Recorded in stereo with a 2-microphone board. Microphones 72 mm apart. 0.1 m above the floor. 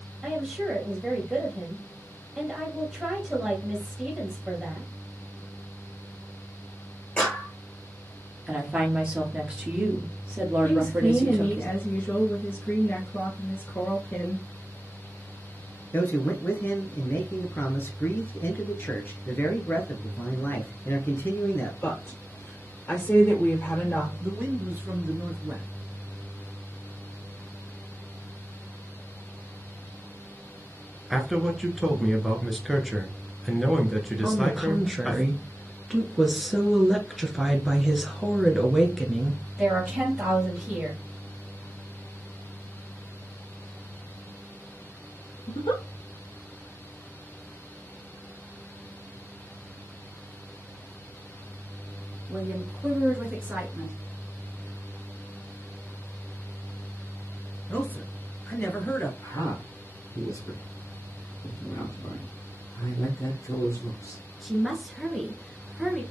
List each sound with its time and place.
0.2 s a woman speaking: 10° right (ahead or behind), 2 m
7.2 s a clap: 20° left (ahead or behind), 2 m
8.5 s a woman speaking: 15° right (ahead or behind), 2 m
10.6 s a woman speaking: 30° left (ahead or behind), 1.3 m
15.9 s a man speaking: 30° left (ahead or behind), 1.2 m
21.8 s a woman speaking: 30° left (ahead or behind), 2.5 m
24.2 s a man speaking: 30° right (ahead or behind), 1.3 m
31.1 s a man speaking: centre (ahead or behind), 1.1 m
34.2 s a woman speaking: centre (ahead or behind), 1.2 m
39.6 s a woman speaking: 10° right (ahead or behind), 2.5 m
45.5 s a giggle: 80° left, 1.6 m
52.3 s a woman speaking: 25° right (ahead or behind), 1.4 m
57.7 s a man speaking: 25° left (ahead or behind), 1.2 m
59.2 s a man speaking: 45° left (ahead or behind), 2 m
64.4 s a woman speaking: centre (ahead or behind), 1.2 m